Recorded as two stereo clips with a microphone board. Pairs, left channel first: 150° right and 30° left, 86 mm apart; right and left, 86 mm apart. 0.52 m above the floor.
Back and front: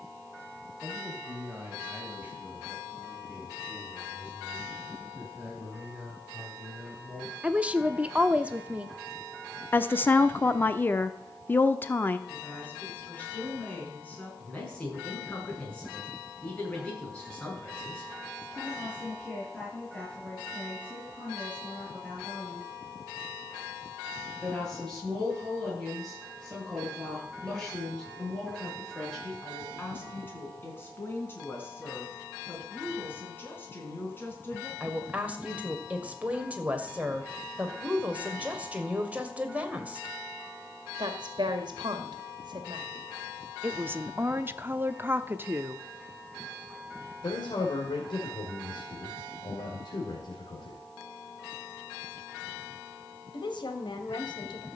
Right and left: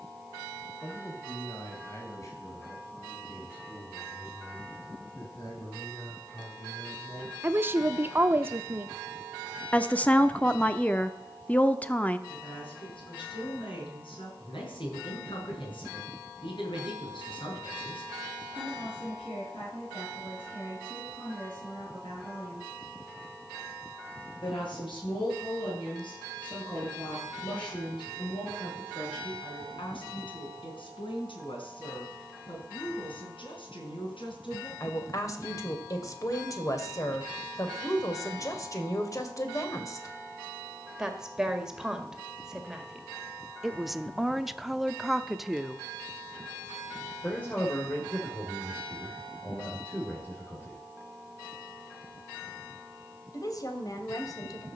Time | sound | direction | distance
0.8 | a man speaking | 35° right | 2 m
7.4 | a woman speaking | 85° left | 0.7 m
9.7 | a woman speaking | 135° right | 0.7 m
12.3 | a woman speaking | 80° right | 6 m
14.4 | a man speaking | 75° right | 5 m
18.5 | a woman speaking | 75° right | 7.5 m
24.4 | a woman speaking | 65° right | 9 m
29.4 | a woman speaking | 85° right | 4.5 m
34.8 | a woman speaking | 45° right | 2.0 m
41.0 | a woman speaking | 10° left | 1.6 m
43.6 | a woman speaking | 5° left | 0.7 m
47.2 | a man speaking | 160° right | 2 m
53.3 | a woman speaking | 130° right | 2 m